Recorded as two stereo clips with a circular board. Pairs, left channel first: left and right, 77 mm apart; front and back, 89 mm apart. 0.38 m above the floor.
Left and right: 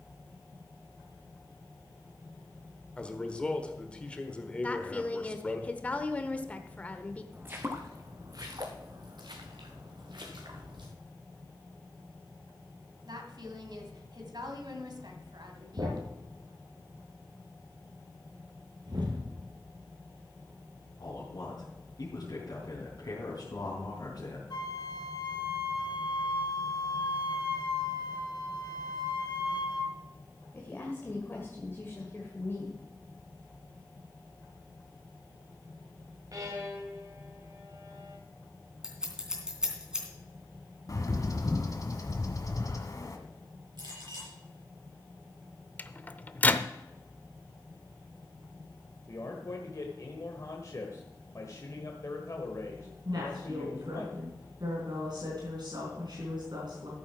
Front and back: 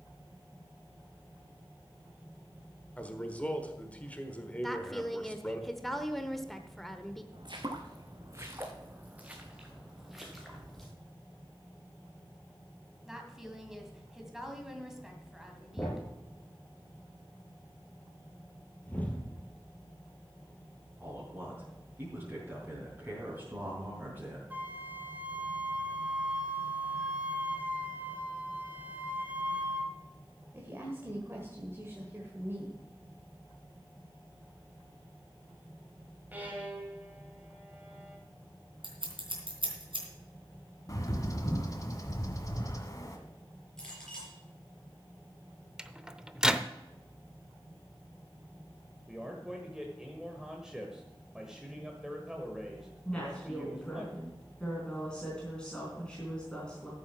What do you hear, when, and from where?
3.0 s a man speaking: 45° left, 1.4 m
4.6 s a woman speaking: 85° left, 0.9 m
7.3 s footsteps: 155° right, 1.7 m; by 10.9 s 85° right, 3.5 m
13.1 s a woman speaking: 95° right, 2.5 m
15.8 s a thud: 70° right, 2.5 m
21.0 s a man speaking: 120° left, 4 m
24.5 s a flute: 110° left, 1.5 m
30.5 s a woman speaking: 135° left, 1.7 m
36.3 s a violin: 110° right, 2.5 m
38.8 s scissors: 170° right, 3 m
40.9 s a bird: 50° left, 1.6 m
43.8 s a clink: 80° right, 6 m
45.8 s a microwave: 110° left, 0.6 m
49.1 s a man speaking: 100° left, 1.3 m
53.0 s a woman speaking: 80° right, 4 m